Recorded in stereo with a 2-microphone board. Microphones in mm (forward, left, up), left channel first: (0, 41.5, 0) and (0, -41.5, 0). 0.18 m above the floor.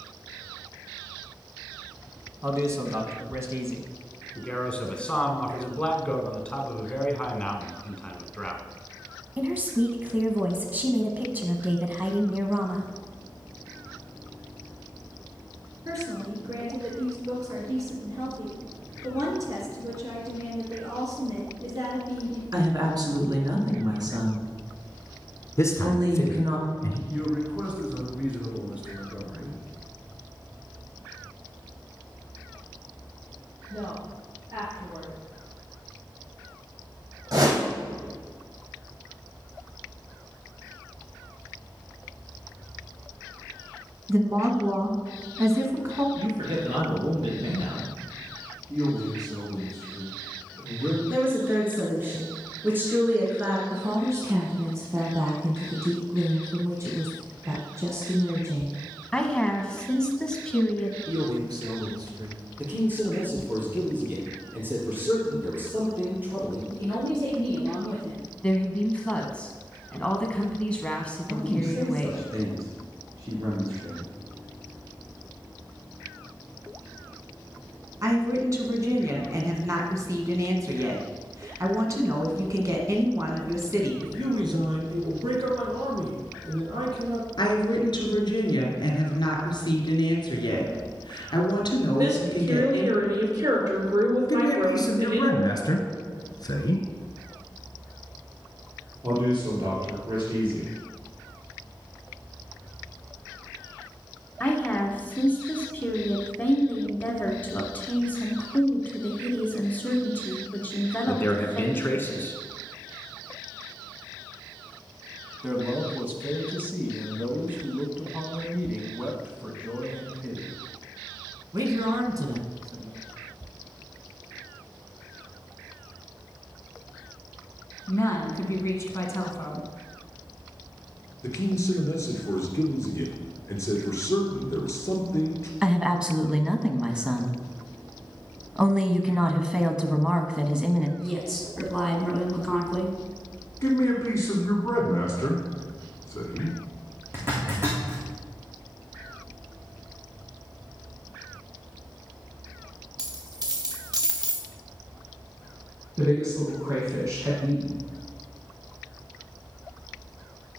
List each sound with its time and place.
2.4 s a man speaking: 35° right (ahead or behind), 1.4 m
4.3 s a man speaking: 15° left (ahead or behind), 1.3 m
9.4 s a woman speaking: 20° right (ahead or behind), 1.0 m
15.8 s a woman speaking: 45° right (ahead or behind), 3.5 m
22.5 s a woman speaking: 50° right (ahead or behind), 2.5 m
25.6 s a man speaking: 35° left (ahead or behind), 1.4 m
27.1 s a man speaking: 15° right (ahead or behind), 2.5 m
33.7 s a woman speaking: 40° right (ahead or behind), 3.5 m
37.3 s a whoosh: 50° right (ahead or behind), 3 m
44.1 s a woman speaking: 35° right (ahead or behind), 1.6 m
46.2 s a man speaking: 65° right (ahead or behind), 3 m
48.7 s a man speaking: 55° right (ahead or behind), 5 m
51.1 s a woman speaking: 25° right (ahead or behind), 2 m
53.7 s a woman speaking: 35° right (ahead or behind), 1.5 m
59.1 s a woman speaking: 10° left (ahead or behind), 1.1 m
61.1 s a man speaking: 55° right (ahead or behind), 2.5 m
62.6 s a man speaking: 25° right (ahead or behind), 4 m
66.7 s a woman speaking: 65° right (ahead or behind), 3 m
68.4 s a woman speaking: 15° left (ahead or behind), 1.0 m
71.3 s a man speaking: 45° right (ahead or behind), 3.5 m
78.0 s a woman speaking: 40° right (ahead or behind), 1.6 m
84.0 s a man speaking: 60° right (ahead or behind), 2.5 m
87.4 s a woman speaking: 65° left (ahead or behind), 2.5 m
92.0 s a woman speaking: 50° right (ahead or behind), 2.5 m
94.3 s a man speaking: 55° left (ahead or behind), 1.7 m
99.0 s a man speaking: 60° right (ahead or behind), 3.5 m
104.4 s a woman speaking: 15° left (ahead or behind), 1.3 m
111.1 s a man speaking: 25° left (ahead or behind), 1.5 m
115.4 s a man speaking: 20° right (ahead or behind), 1.5 m
121.5 s a man speaking: 45° right (ahead or behind), 1.4 m
127.9 s a woman speaking: 35° left (ahead or behind), 1.9 m
131.2 s a man speaking: 35° left (ahead or behind), 2.5 m
135.6 s a woman speaking: 10° right (ahead or behind), 1.0 m
141.0 s a woman speaking: 5° right (ahead or behind), 1.7 m
143.6 s a man speaking: 35° left (ahead or behind), 2 m
147.1 s a zipper: 30° right (ahead or behind), 4.5 m
153.0 s a dropped coin: 50° right (ahead or behind), 1.5 m
156.0 s a woman speaking: 40° right (ahead or behind), 1.9 m